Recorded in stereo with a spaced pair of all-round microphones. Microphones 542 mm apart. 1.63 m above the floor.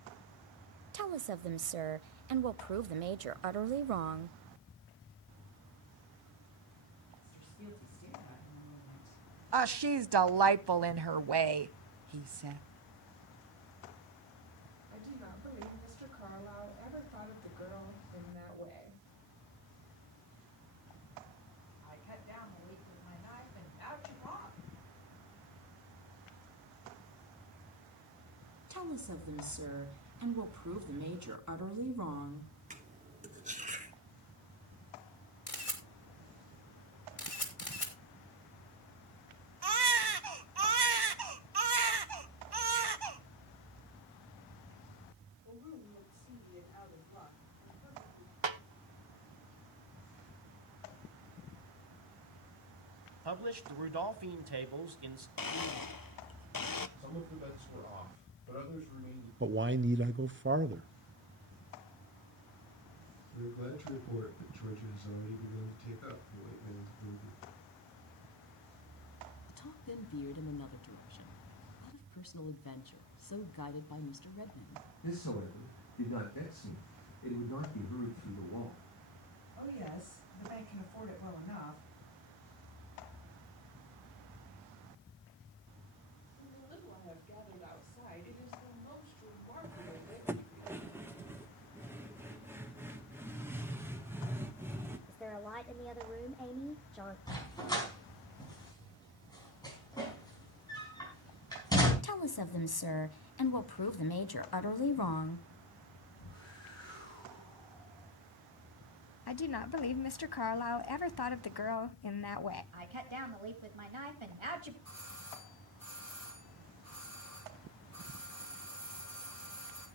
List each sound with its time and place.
0.9 s a woman speaking: 80° right, 0.5 m
7.2 s a woman speaking: 35° left (ahead or behind), 4 m
9.5 s a woman speaking: 50° right (ahead or behind), 0.5 m
14.9 s a woman speaking: 70° right (ahead or behind), 3.5 m
21.8 s a woman speaking: 40° left (ahead or behind), 7.5 m
28.7 s a woman speaking: 30° right (ahead or behind), 2.5 m
32.7 s cutlery clinking: 15° right (ahead or behind), 1.2 m
35.5 s a camera shutter: 80° left, 2.5 m
39.6 s a baby crying: 45° right (ahead or behind), 0.7 m
45.5 s a woman speaking: 65° left (ahead or behind), 8 m
48.4 s a snare drum: 55° right (ahead or behind), 0.8 m
53.2 s a man speaking: 45° right (ahead or behind), 1.2 m
55.4 s a blender: 40° left (ahead or behind), 0.7 m
57.0 s a man speaking: 70° left (ahead or behind), 7.5 m
59.4 s a man speaking: 20° right (ahead or behind), 0.7 m
63.3 s a man speaking: 70° left (ahead or behind), 9 m
69.5 s a woman speaking: 40° left (ahead or behind), 1.0 m
75.0 s a man speaking: 40° left (ahead or behind), 2.5 m
79.6 s a woman speaking: 40° left (ahead or behind), 10 m
86.4 s a woman speaking: 15° left (ahead or behind), 8.5 m
89.6 s cutlery clinking: 5° right (ahead or behind), 1.0 m
95.1 s a woman speaking: centre (ahead or behind), 1.0 m
97.3 s a dog barking: 5° left (ahead or behind), 5 m
102.0 s a woman speaking: 45° left (ahead or behind), 0.9 m
106.2 s a whoosh: 55° left (ahead or behind), 4.5 m
109.3 s a woman speaking: 45° left (ahead or behind), 0.7 m
112.7 s a woman speaking: 60° right (ahead or behind), 2.5 m
114.8 s a doorbell: 30° right (ahead or behind), 6 m